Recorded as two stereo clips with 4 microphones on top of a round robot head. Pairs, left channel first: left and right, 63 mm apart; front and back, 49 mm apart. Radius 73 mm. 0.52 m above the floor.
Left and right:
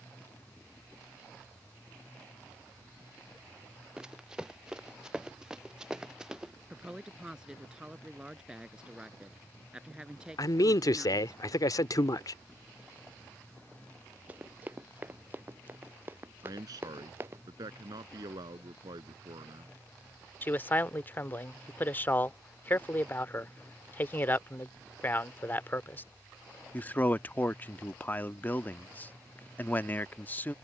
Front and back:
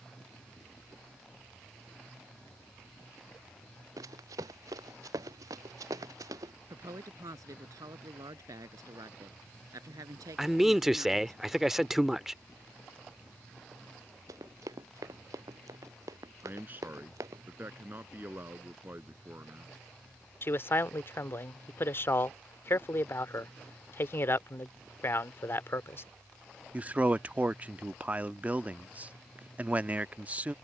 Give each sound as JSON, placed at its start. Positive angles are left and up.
{"t": 4.0, "sound": "running footsteps", "azimuth_deg": -170}
{"t": 6.7, "sound": "a woman speaking", "azimuth_deg": -170}
{"t": 10.4, "sound": "a man speaking", "azimuth_deg": 100}
{"t": 14.3, "sound": "running footsteps", "azimuth_deg": -160}
{"t": 16.4, "sound": "a man speaking", "azimuth_deg": -120}
{"t": 20.4, "sound": "a man speaking", "azimuth_deg": 35}
{"t": 26.7, "sound": "a man speaking", "azimuth_deg": 135}